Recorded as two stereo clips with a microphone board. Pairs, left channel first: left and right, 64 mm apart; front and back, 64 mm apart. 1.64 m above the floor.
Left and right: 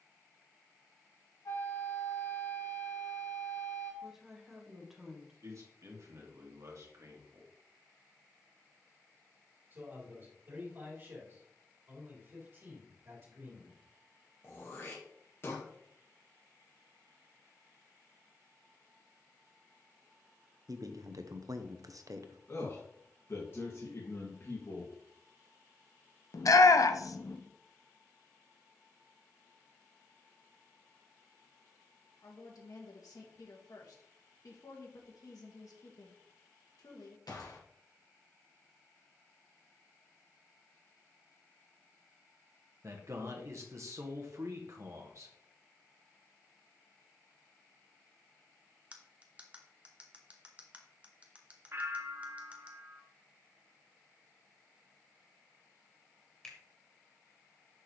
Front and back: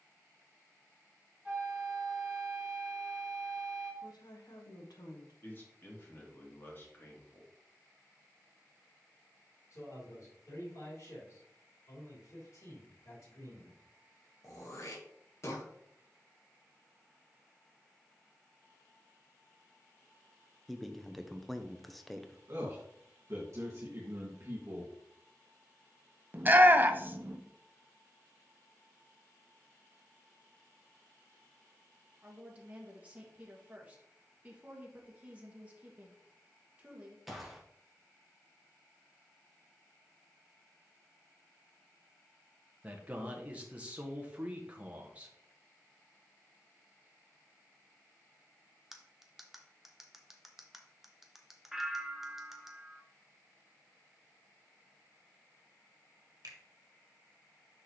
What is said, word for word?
What I have in atonement? It's infinitely less painful. So of those thirty-five ships, only fifteen got to Greenland. He began to complain of the state of... Ugh, the dirty, ignorant people. Ass! Our Lord demanded of Saint Peter first, before he put the keys into his keeping. Truly... that God is the sole free cause.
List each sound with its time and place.
1.4 s a flute: 105° left, 3 m
4.0 s a woman speaking: 5° right, 1.4 m
5.4 s a man speaking: 55° right, 2.5 m
9.7 s a man speaking: 30° right, 3.5 m
14.4 s throat clearing: 40° left, 1.9 m
20.7 s a man speaking: 90° right, 0.7 m
22.5 s a man speaking: 140° left, 2 m
26.3 s a shout: 120° left, 0.8 m
32.2 s a woman speaking: 110° left, 1.8 m
37.3 s a gunshot: 90° left, 1.7 m
42.8 s a man speaking: 115° right, 0.9 m
48.9 s cutlery clinking: 100° right, 0.9 m
51.7 s a bell: 100° right, 0.6 m
56.4 s a finger snap: 170° left, 1.5 m